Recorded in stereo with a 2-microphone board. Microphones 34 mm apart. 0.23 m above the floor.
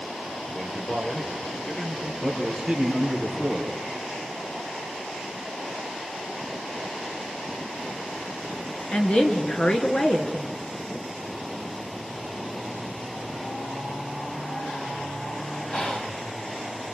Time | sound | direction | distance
0.5 | a man speaking | 20° left (ahead or behind) | 4 m
2.2 | a man speaking | 15° right (ahead or behind) | 5.5 m
8.9 | a woman speaking | 35° left (ahead or behind) | 3 m
15.7 | whispering | 30° left (ahead or behind) | 1.6 m